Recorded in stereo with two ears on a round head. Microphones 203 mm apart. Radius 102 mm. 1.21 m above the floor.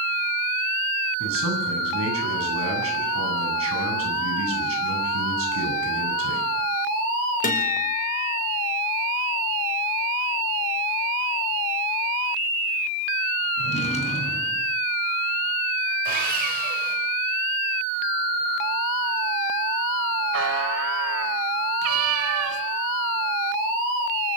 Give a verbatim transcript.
In some things, nature has lavished upon them charms and beauties which no human skill can imitate.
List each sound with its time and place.
1.2 s a man speaking: 70° right (ahead or behind), 8.5 m
7.4 s a guitar: 40° left (ahead or behind), 6 m
13.6 s a drawer: 30° left (ahead or behind), 3.5 m
16.1 s sawing: 40° right (ahead or behind), 7 m
20.3 s a buzzer: 60° right (ahead or behind), 5.5 m
21.8 s a cat meowing: 70° right (ahead or behind), 3 m